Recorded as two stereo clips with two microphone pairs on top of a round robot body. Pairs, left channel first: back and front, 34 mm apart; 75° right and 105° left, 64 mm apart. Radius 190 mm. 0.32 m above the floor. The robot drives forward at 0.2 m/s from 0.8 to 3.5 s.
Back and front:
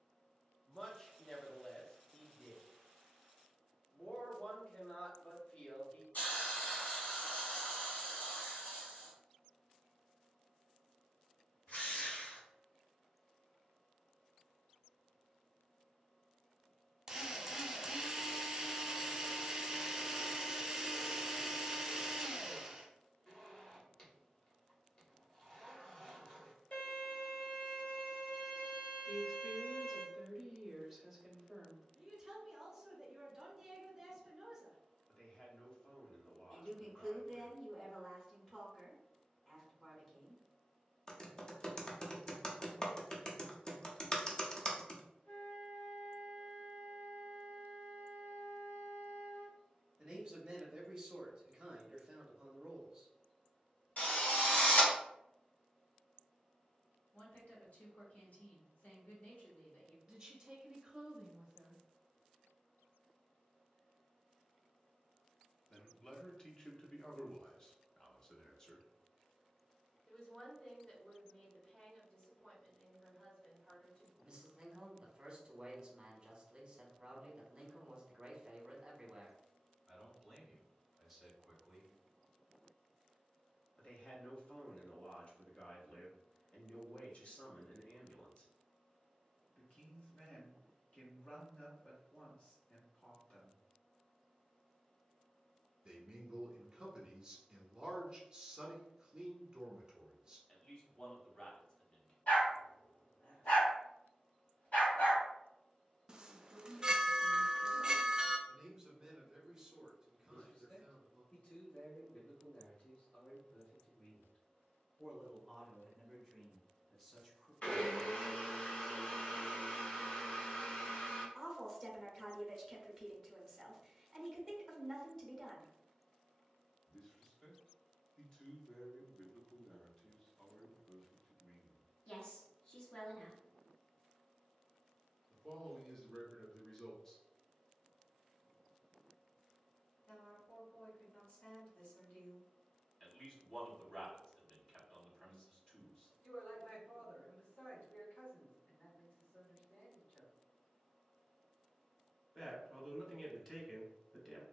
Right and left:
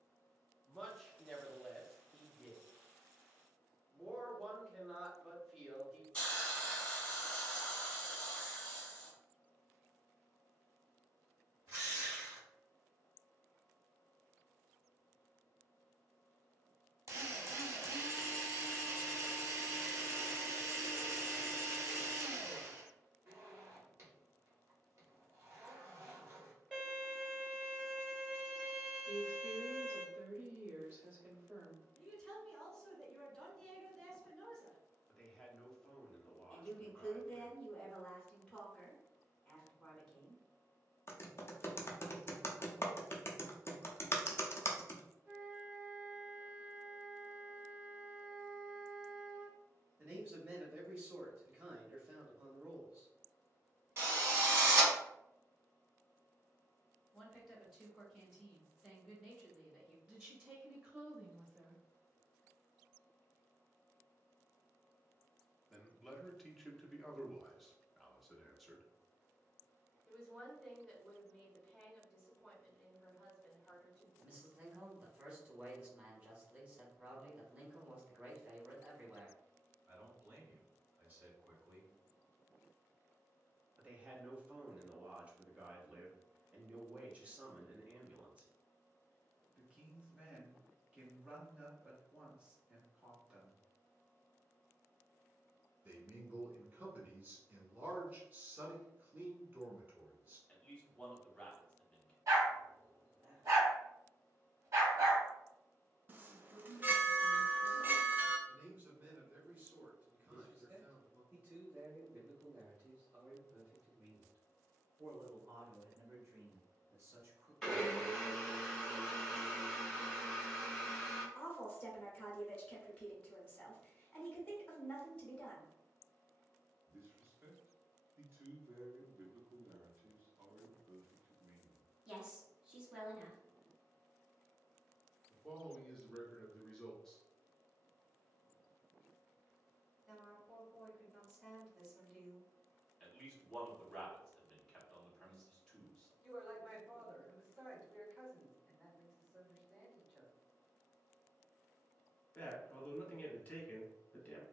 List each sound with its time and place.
0.7 s a man speaking: 110° right, 0.9 m; by 6.0 s 155° right, 1.1 m
6.1 s a hiss: 150° right, 1.4 m
11.7 s a drill: 155° left, 1.5 m
17.1 s a drill: 65° left, 0.7 m
23.3 s a zipper: 130° left, 1.3 m
26.7 s a violin: 165° right, 1.9 m
29.1 s a woman speaking: 75° left, 1.3 m
31.9 s a woman speaking: 45° right, 1.5 m
35.1 s a man speaking: 135° right, 1.1 m
36.5 s a woman speaking: 120° right, 1.3 m
41.1 s typing on a keyboard: 115° right, 0.5 m
45.2 s a flute: 175° left, 0.7 m
50.0 s a man speaking: 55° left, 1.0 m
54.0 s a drill: 155° left, 1.3 m
57.1 s a woman speaking: 165° right, 1.4 m
60.1 s a woman speaking: 35° left, 0.9 m
65.7 s a man speaking: 135° right, 0.9 m
70.1 s a woman speaking: 150° right, 1.6 m
74.2 s a man speaking: 40° left, 1.0 m
79.9 s a man speaking: 75° left, 1.4 m
83.8 s a man speaking: straight behind, 1.1 m
89.5 s a man speaking: 175° right, 1.2 m
95.8 s a man speaking: 40° left, 1.0 m
100.5 s a man speaking: 125° right, 1.3 m
102.3 s a dog barking: 145° left, 1.4 m
106.1 s a chime: 40° left, 0.6 m
108.5 s a man speaking: 45° left, 1.2 m
110.2 s a man speaking: 170° left, 1.1 m
115.0 s a man speaking: 95° left, 1.4 m
117.6 s a blender: 145° right, 1.4 m
121.3 s a woman speaking: 105° right, 1.2 m
126.9 s a man speaking: 130° left, 0.9 m
132.1 s a woman speaking: 170° right, 1.1 m
135.3 s a man speaking: 120° right, 1.1 m
140.1 s a woman speaking: 165° right, 1.6 m
143.0 s a man speaking: 130° right, 1.7 m
146.2 s a man speaking: 175° right, 1.8 m
152.3 s a man speaking: 105° right, 1.2 m